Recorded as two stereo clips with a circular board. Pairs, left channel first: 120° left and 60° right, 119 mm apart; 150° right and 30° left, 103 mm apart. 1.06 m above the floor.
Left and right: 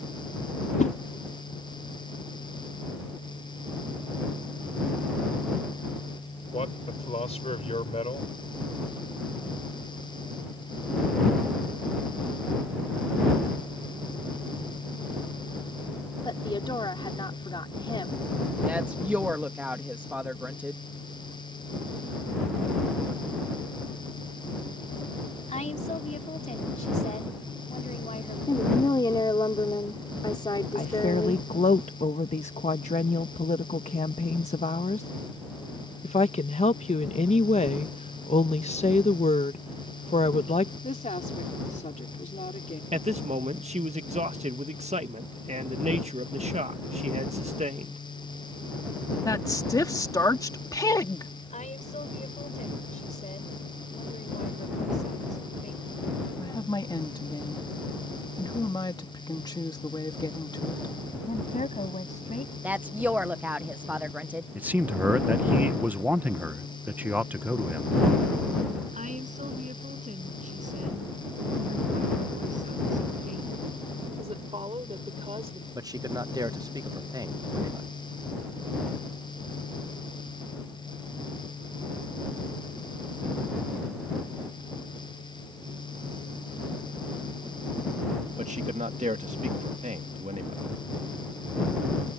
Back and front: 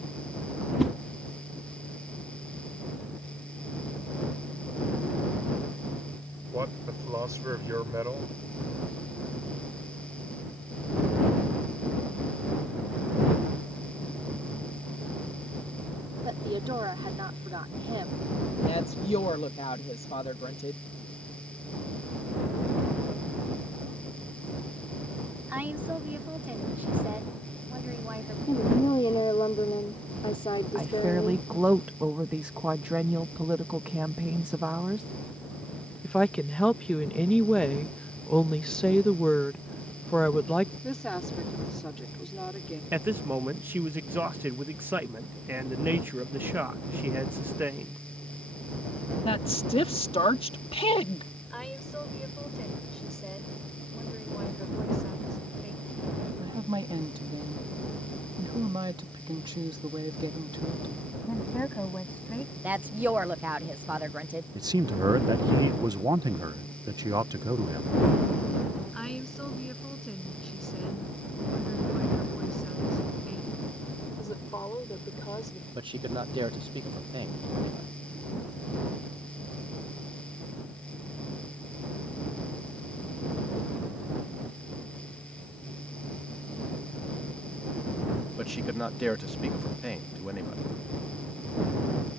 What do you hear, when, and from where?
0.8 s a whoosh: 120° left
6.5 s a man speaking: 90° left
16.2 s a woman speaking: 70° left
18.7 s a woman speaking: 135° right
25.5 s a woman speaking: 105° left
28.5 s a woman speaking: 170° left
30.8 s a woman speaking: 105° left
36.0 s a woman speaking: 130° left
40.8 s a woman speaking: 125° left
42.9 s a man speaking: 40° right
49.2 s a woman speaking: straight behind
51.5 s a woman speaking: 125° left
56.4 s a woman speaking: 70° left
61.2 s a woman speaking: 135° left
62.6 s a woman speaking: 10° right
64.5 s a man speaking: 10° left
68.9 s a woman speaking: 65° right
74.2 s a woman speaking: 95° right
75.8 s a man speaking: 5° right
88.4 s a man speaking: 60° right